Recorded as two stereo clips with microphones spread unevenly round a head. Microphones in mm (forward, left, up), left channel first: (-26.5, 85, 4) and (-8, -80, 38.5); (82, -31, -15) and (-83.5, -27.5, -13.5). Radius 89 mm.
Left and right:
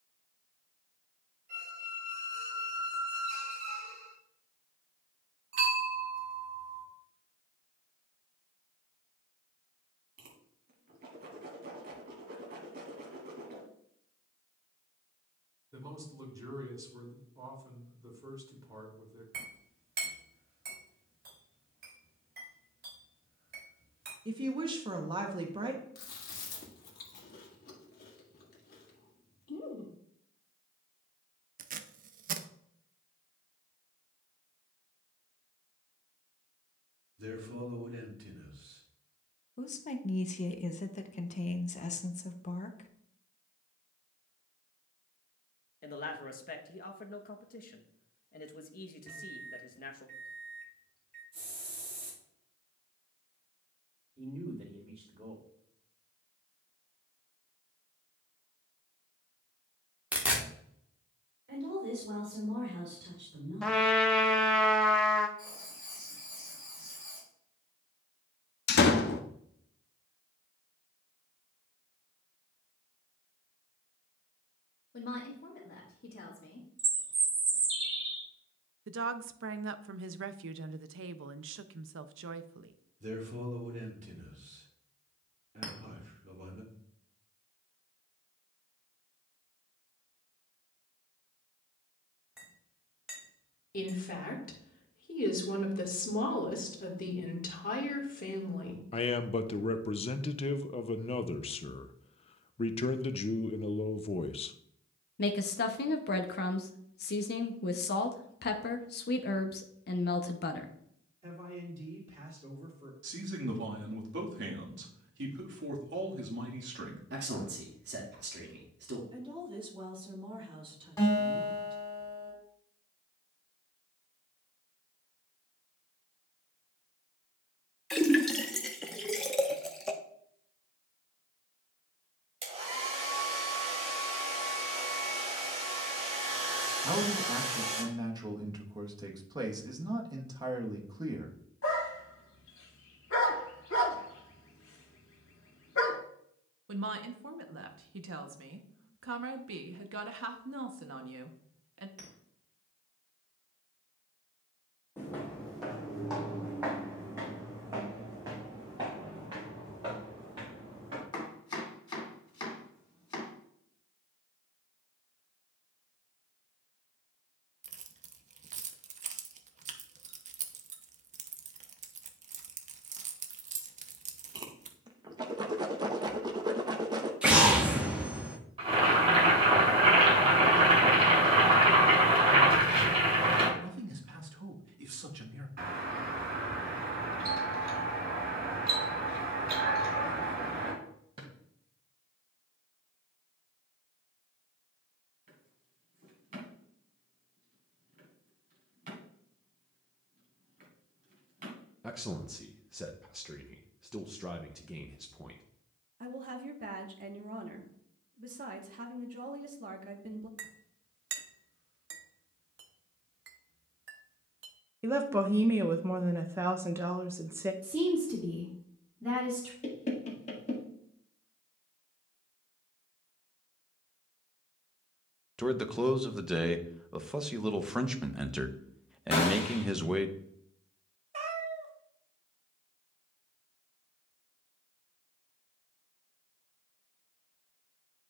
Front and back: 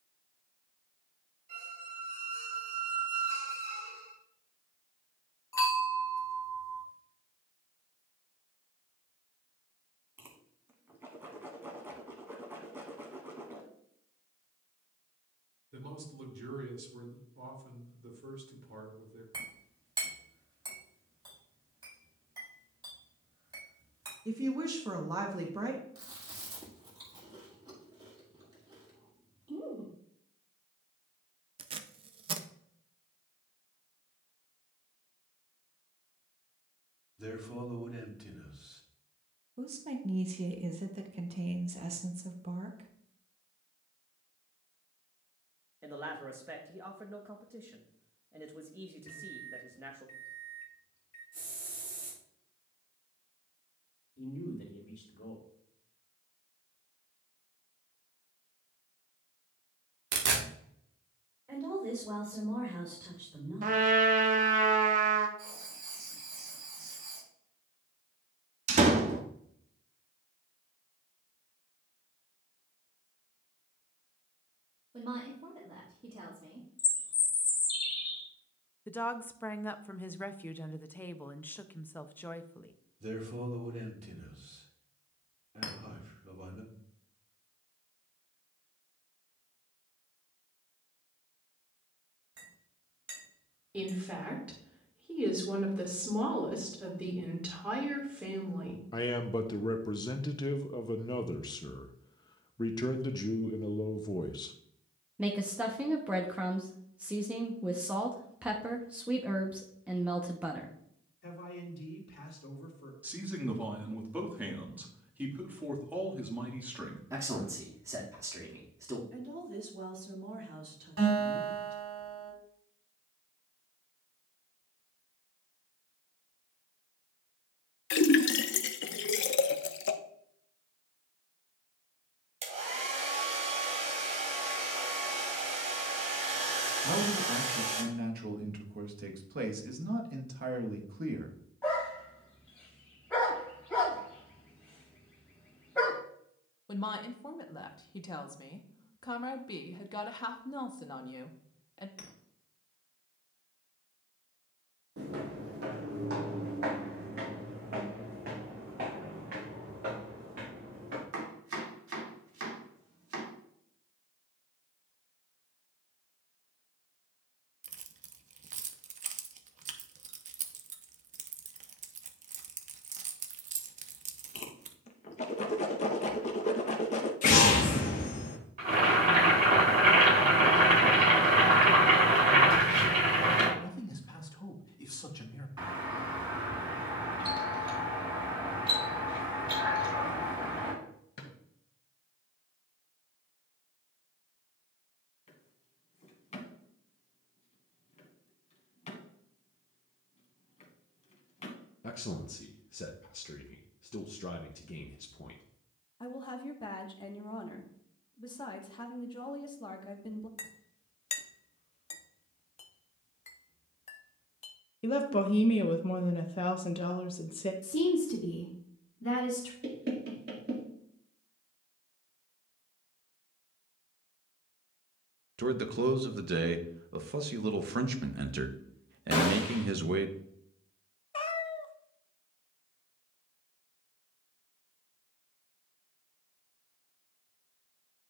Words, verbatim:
The most luxurious were often the first to part with their... If you wish for a lively, bright... Mm. There followed emptiness. Whose magnesia is it that contains essence of bark? In the latter respect, he offered no competition, and it was easy to see that his natural... He knew that he had reached the goal. And all this while Sir Morehouse touched them not. When my informant left, he tells me... The dog sprang up from his refuge under the table and shook himself joyfully. There followed emptiness, and hush of unknown. In fact, he is one of the smallest of the entire family. I am but the representative of another, sir, returned the Jew in a low voice. Make a stuffing of breadcrumbs, seasoning with salt, pepper, sweet herbs, and melted butter. Have I indeed passed over for... Seizing the viand with both hands, he put forth all his mighty strength. Excellency, said Pastrini, still... And all this while Sir Morehouse touched the not. How the actual unnatural intercourse takes place is not entirely clear. When my informant left, he tells me, Comrade B had got a half Nelson on you, and... Excellency, said Pastrini, still striving to gain his point. I will have your badge and your honor. Besides, having the jolliest lark I've been... He left Bohemia with more than a thousand dollars in savings. Seems to be. That is true. Toward the close of the day, a fussy little Frenchman entered, and making his way...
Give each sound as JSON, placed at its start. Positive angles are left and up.
{"t": 1.5, "sound": "a squeak", "azimuth_deg": -135, "distance_m": 3.5}
{"t": 5.5, "sound": "a bell", "azimuth_deg": -70, "distance_m": 2.5}
{"t": 10.2, "sound": "a whoosh", "azimuth_deg": -105, "distance_m": 1.6}
{"t": 15.7, "sound": "a man speaking", "azimuth_deg": -160, "distance_m": 2.5}
{"t": 19.3, "sound": "a clink", "azimuth_deg": -120, "distance_m": 3.5}
{"t": 24.2, "sound": "a woman speaking", "azimuth_deg": -140, "distance_m": 0.8}
{"t": 25.9, "sound": "chewing", "azimuth_deg": 110, "distance_m": 1.8}
{"t": 31.6, "sound": "tape being pulled", "azimuth_deg": -125, "distance_m": 0.6}
{"t": 37.2, "sound": "a man speaking", "azimuth_deg": -95, "distance_m": 2.0}
{"t": 39.6, "sound": "a woman speaking", "azimuth_deg": 125, "distance_m": 0.7}
{"t": 45.8, "sound": "a man speaking", "azimuth_deg": 100, "distance_m": 1.1}
{"t": 49.1, "sound": "a microwave", "azimuth_deg": 15, "distance_m": 1.9}
{"t": 51.3, "sound": "a hiss", "azimuth_deg": -140, "distance_m": 3.0}
{"t": 54.2, "sound": "a man speaking", "azimuth_deg": -25, "distance_m": 2.5}
{"t": 60.1, "sound": "tearing paper", "azimuth_deg": -165, "distance_m": 1.4}
{"t": 61.5, "sound": "a woman speaking", "azimuth_deg": -110, "distance_m": 3.0}
{"t": 63.6, "sound": "a trumpet", "azimuth_deg": 165, "distance_m": 1.0}
{"t": 65.4, "sound": "writing", "azimuth_deg": -175, "distance_m": 4.0}
{"t": 68.7, "sound": "a door slam", "azimuth_deg": 125, "distance_m": 0.7}
{"t": 74.9, "sound": "a woman speaking", "azimuth_deg": 115, "distance_m": 1.7}
{"t": 76.8, "sound": "a bird", "azimuth_deg": -30, "distance_m": 3.0}
{"t": 78.9, "sound": "a woman speaking", "azimuth_deg": -80, "distance_m": 0.5}
{"t": 83.0, "sound": "a man speaking", "azimuth_deg": -135, "distance_m": 2.5}
{"t": 85.6, "sound": "a clink", "azimuth_deg": -15, "distance_m": 1.0}
{"t": 92.4, "sound": "a clink", "azimuth_deg": -170, "distance_m": 2.5}
{"t": 93.7, "sound": "a woman speaking", "azimuth_deg": 95, "distance_m": 1.8}
{"t": 98.9, "sound": "a man speaking", "azimuth_deg": 65, "distance_m": 0.5}
{"t": 105.2, "sound": "a woman speaking", "azimuth_deg": 95, "distance_m": 0.7}
{"t": 111.2, "sound": "a man speaking", "azimuth_deg": -25, "distance_m": 2.5}
{"t": 113.0, "sound": "a man speaking", "azimuth_deg": -100, "distance_m": 1.7}
{"t": 117.1, "sound": "a man speaking", "azimuth_deg": -110, "distance_m": 2.0}
{"t": 119.1, "sound": "a woman speaking", "azimuth_deg": -150, "distance_m": 3.0}
{"t": 121.0, "sound": "a guitar", "azimuth_deg": 170, "distance_m": 3.5}
{"t": 127.9, "sound": "a splash", "azimuth_deg": 5, "distance_m": 0.5}
{"t": 132.4, "sound": "a hair dryer", "azimuth_deg": -130, "distance_m": 1.7}
{"t": 136.8, "sound": "a man speaking", "azimuth_deg": -155, "distance_m": 1.2}
{"t": 141.6, "sound": "a dog barking", "azimuth_deg": 80, "distance_m": 1.9}
{"t": 146.7, "sound": "a woman speaking", "azimuth_deg": -65, "distance_m": 0.9}
{"t": 152.0, "sound": "a clink", "azimuth_deg": -35, "distance_m": 2.5}
{"t": 155.0, "sound": "footsteps", "azimuth_deg": 180, "distance_m": 2.0}
{"t": 161.1, "sound": "chopping", "azimuth_deg": 160, "distance_m": 2.5}
{"t": 167.6, "sound": "keys jangling", "azimuth_deg": -135, "distance_m": 0.8}
{"t": 174.3, "sound": "a whoosh", "azimuth_deg": -15, "distance_m": 0.8}
{"t": 177.2, "sound": "an explosion", "azimuth_deg": 10, "distance_m": 1.0}
{"t": 178.6, "sound": "boiling", "azimuth_deg": -145, "distance_m": 3.0}
{"t": 183.6, "sound": "a man speaking", "azimuth_deg": -70, "distance_m": 1.4}
{"t": 185.6, "sound": "a doorbell", "azimuth_deg": -120, "distance_m": 3.5}
{"t": 191.2, "sound": "a drawer", "azimuth_deg": -25, "distance_m": 1.8}
{"t": 195.3, "sound": "a drawer", "azimuth_deg": -45, "distance_m": 1.6}
{"t": 201.8, "sound": "a man speaking", "azimuth_deg": 15, "distance_m": 0.6}
{"t": 206.0, "sound": "a woman speaking", "azimuth_deg": -50, "distance_m": 1.1}
{"t": 210.4, "sound": "a clink", "azimuth_deg": -50, "distance_m": 0.7}
{"t": 214.8, "sound": "a woman speaking", "azimuth_deg": 0, "distance_m": 0.6}
{"t": 217.6, "sound": "a woman speaking", "azimuth_deg": 0, "distance_m": 1.8}
{"t": 219.6, "sound": "knocking", "azimuth_deg": 140, "distance_m": 1.7}
{"t": 225.4, "sound": "a man speaking", "azimuth_deg": 180, "distance_m": 0.7}
{"t": 229.1, "sound": "a gunshot", "azimuth_deg": 55, "distance_m": 1.5}
{"t": 231.1, "sound": "a cat meowing", "azimuth_deg": -50, "distance_m": 0.6}